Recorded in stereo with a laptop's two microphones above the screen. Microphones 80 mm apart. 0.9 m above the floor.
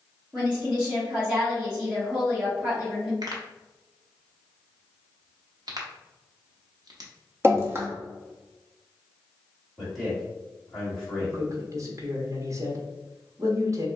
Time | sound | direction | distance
0.3 | a woman speaking | 10° right (ahead or behind) | 1.2 m
3.2 | a pop | 55° right (ahead or behind) | 0.6 m
7.4 | dripping | 30° right (ahead or behind) | 0.6 m
9.8 | a man speaking | 5° right (ahead or behind) | 1.6 m
11.2 | a man speaking | 40° right (ahead or behind) | 0.8 m